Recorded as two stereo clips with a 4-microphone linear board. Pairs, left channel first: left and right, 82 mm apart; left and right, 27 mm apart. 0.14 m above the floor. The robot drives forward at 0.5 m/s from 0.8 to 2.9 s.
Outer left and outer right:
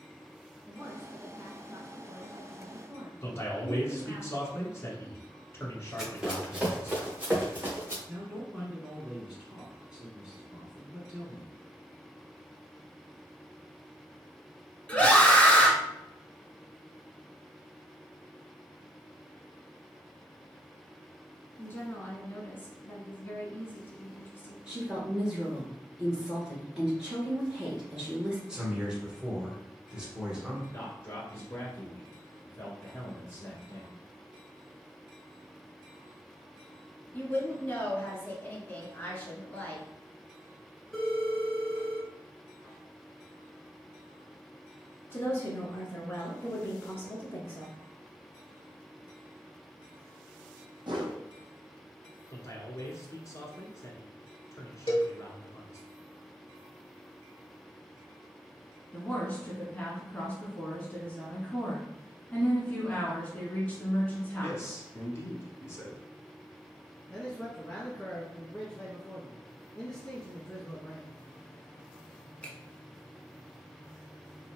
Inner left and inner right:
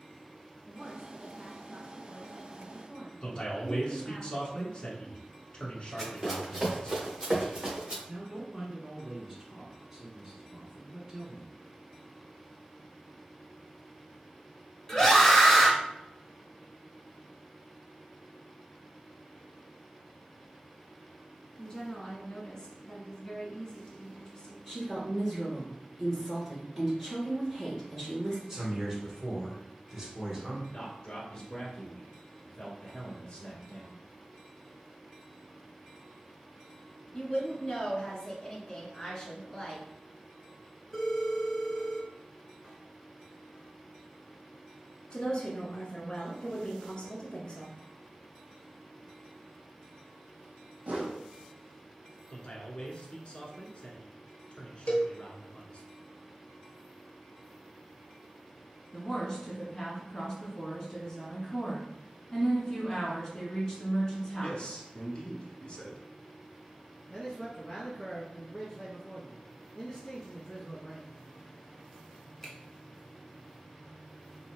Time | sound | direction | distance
0.7 | a woman speaking | 30° right (ahead or behind) | 1.4 m
3.2 | a man speaking | 30° left (ahead or behind) | 1.5 m
6.0 | running footsteps | centre (ahead or behind) | 2 m
8.1 | a man speaking | 10° right (ahead or behind) | 1.2 m
14.9 | a scream | 15° left (ahead or behind) | 1.1 m
21.6 | a woman speaking | 25° left (ahead or behind) | 1.1 m
24.7 | a woman speaking | 10° right (ahead or behind) | 2 m
28.5 | a man speaking | 10° right (ahead or behind) | 1.3 m
30.7 | a man speaking | 25° left (ahead or behind) | 1.4 m
37.1 | a woman speaking | 25° left (ahead or behind) | 1.3 m
40.9 | a phone ringing | 5° left (ahead or behind) | 1.3 m
45.1 | a woman speaking | 30° left (ahead or behind) | 1.1 m
50.9 | a whoosh | 75° right (ahead or behind) | 1.0 m
52.3 | a man speaking | 40° left (ahead or behind) | 1.3 m
54.9 | a cowbell | 60° left (ahead or behind) | 1.1 m
58.9 | a woman speaking | 20° left (ahead or behind) | 1.3 m
64.4 | a man speaking | 35° left (ahead or behind) | 1.2 m
67.1 | a man speaking | 10° left (ahead or behind) | 1.1 m
72.4 | a finger snap | 15° left (ahead or behind) | 1.2 m